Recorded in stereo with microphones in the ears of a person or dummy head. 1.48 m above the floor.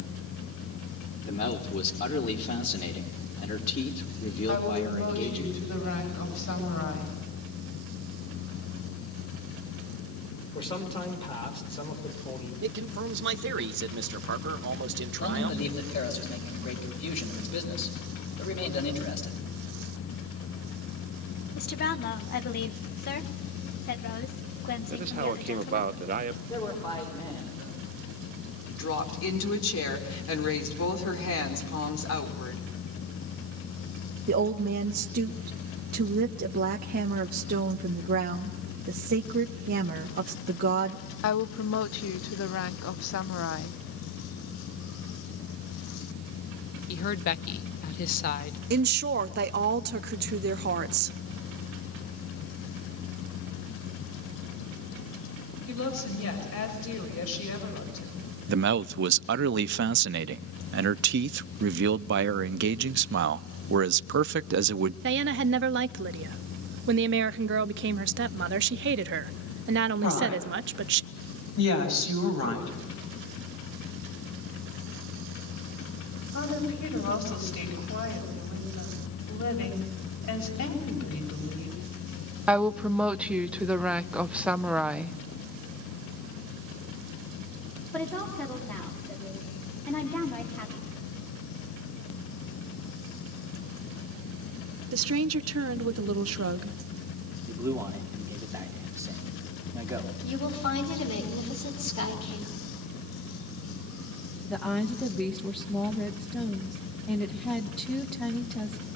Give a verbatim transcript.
The mouth was utterly fascinating, and her teeth, revealed by her engaging to the rank of samurai. For some time past, some of the pony... It confirms my theory, said Mister Parker, almost in triumph. London believed that Paris was making a great confusion of its business, but remained uninterested. Mister Brownlow, I believe, sir, said Rose, glancing That is how it came about that I have... There were five men. Dropped into a chair and raised both her hands, palms outward. The old man stooped to lift a black hammer of stone from the ground, the sacred hammer of the god. I will promote you to the rank of samurai. He heard Becky at his side. In short, they all took her to their hearts. He loves him yet as dearly as she ever loved him. The mouth was utterly fascinating, and her teeth, revealed by her engaging smile, were as perfect as it would... Diana had never liked Lydia. When the American girl became her stepmother, she hated her, and not only right. said as much, but she... Yes, you were right. Father Peter also stayed quietly with the living, as everybody believed. I will promote you to the rank of samurai. But it's all settled now, said Lily, and I'm downright happy. The stranger turned with a little shrug. He blew on it and gave it back to him, saying, Now go. You will find it a magnificent sky camp. The eyes of the beast were small red stones, and it had two tiny tusks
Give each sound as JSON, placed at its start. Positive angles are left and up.
{"t": 1.2, "sound": "a man speaking", "side_deg": 55, "distance_m": 3.5}
{"t": 4.5, "sound": "a woman speaking", "side_deg": 85, "distance_m": 8.5}
{"t": 10.5, "sound": "a man speaking", "side_deg": 25, "distance_m": 5.5}
{"t": 12.6, "sound": "a man speaking", "side_deg": -70, "distance_m": 1.3}
{"t": 15.2, "sound": "a man speaking", "side_deg": 65, "distance_m": 5.0}
{"t": 21.6, "sound": "a woman speaking", "side_deg": 50, "distance_m": 1.7}
{"t": 24.9, "sound": "a man speaking", "side_deg": -40, "distance_m": 0.7}
{"t": 26.5, "sound": "a man speaking", "side_deg": 20, "distance_m": 5.5}
{"t": 28.7, "sound": "a woman speaking", "side_deg": 80, "distance_m": 5.0}
{"t": 34.3, "sound": "a woman speaking", "side_deg": -55, "distance_m": 0.9}
{"t": 41.2, "sound": "a woman speaking", "side_deg": 75, "distance_m": 0.7}
{"t": 46.9, "sound": "a woman speaking", "side_deg": 50, "distance_m": 0.8}
{"t": 48.7, "sound": "a woman speaking", "side_deg": -60, "distance_m": 0.9}
{"t": 55.7, "sound": "a woman speaking", "side_deg": 85, "distance_m": 5.5}
{"t": 58.5, "sound": "a man speaking", "side_deg": -70, "distance_m": 0.5}
{"t": 65.0, "sound": "a woman speaking", "side_deg": -65, "distance_m": 0.6}
{"t": 70.0, "sound": "a woman speaking", "side_deg": 75, "distance_m": 7.5}
{"t": 76.3, "sound": "a woman speaking", "side_deg": 80, "distance_m": 9.0}
{"t": 82.5, "sound": "a woman speaking", "side_deg": -10, "distance_m": 0.7}
{"t": 87.9, "sound": "a woman speaking", "side_deg": 5, "distance_m": 3.5}
{"t": 94.9, "sound": "a woman speaking", "side_deg": -80, "distance_m": 1.2}
{"t": 97.5, "sound": "a man speaking", "side_deg": -20, "distance_m": 3.0}
{"t": 100.2, "sound": "a woman speaking", "side_deg": 90, "distance_m": 5.5}
{"t": 104.5, "sound": "a woman speaking", "side_deg": 10, "distance_m": 1.6}